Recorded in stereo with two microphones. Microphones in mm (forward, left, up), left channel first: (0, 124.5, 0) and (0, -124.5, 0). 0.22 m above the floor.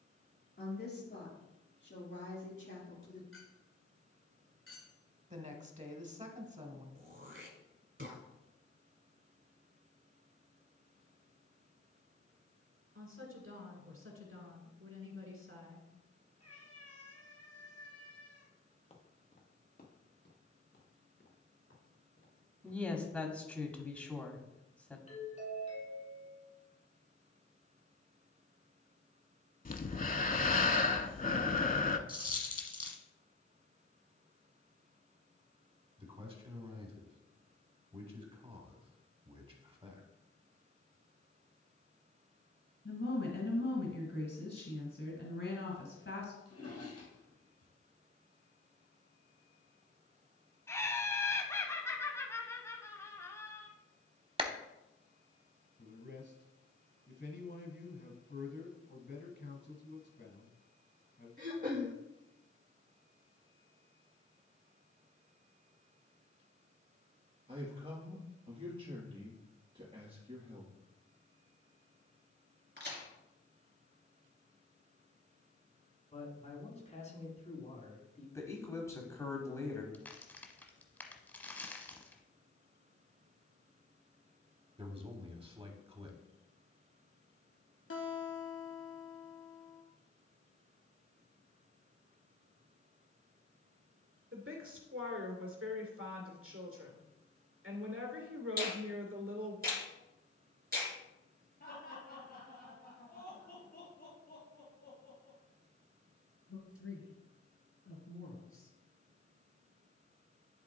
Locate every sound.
0.6 s a woman speaking: 40° left (ahead or behind), 3 m; by 3.2 s 55° left (ahead or behind), 4.5 m
3.3 s a clink: 60° left (ahead or behind), 2 m
5.3 s a woman speaking: 30° right (ahead or behind), 1.1 m
7.0 s throat clearing: 50° right (ahead or behind), 1.3 m
12.9 s a woman speaking: 60° right (ahead or behind), 2 m
16.4 s a cat meowing: 80° left, 3.5 m
18.9 s footsteps: 25° left (ahead or behind), 2.0 m; by 23.3 s 60° left (ahead or behind), 4.5 m
22.6 s a woman speaking: 5° left (ahead or behind), 1.2 m
25.1 s a doorbell: 25° left (ahead or behind), 2.5 m
29.6 s breathing: 35° left (ahead or behind), 0.5 m
32.1 s a dropped coin: 70° left (ahead or behind), 1.1 m
36.0 s a man speaking: 20° right (ahead or behind), 1.5 m
42.9 s a woman speaking: 55° left (ahead or behind), 1.7 m
46.5 s a drawer: 75° left (ahead or behind), 3.5 m
50.7 s laughter: 10° left (ahead or behind), 1.4 m
54.4 s a clap: 20° right (ahead or behind), 0.8 m
55.8 s a man speaking: 45° left (ahead or behind), 1.5 m
61.4 s throat clearing: 30° right (ahead or behind), 2.5 m
67.5 s a man speaking: 30° right (ahead or behind), 2.5 m
72.8 s a crack: 40° right (ahead or behind), 2.5 m
76.1 s a man speaking: 30° left (ahead or behind), 2 m
78.3 s a man speaking: 10° left (ahead or behind), 1.2 m
79.9 s a crack: 5° left (ahead or behind), 0.9 m
84.8 s a man speaking: 25° right (ahead or behind), 1.0 m
87.9 s a guitar: 65° left (ahead or behind), 1.1 m
94.3 s a woman speaking: 60° right (ahead or behind), 2.5 m
98.6 s a finger snap: 40° right (ahead or behind), 2.5 m
101.6 s laughter: 40° left (ahead or behind), 4 m
106.5 s a man speaking: 60° left (ahead or behind), 3 m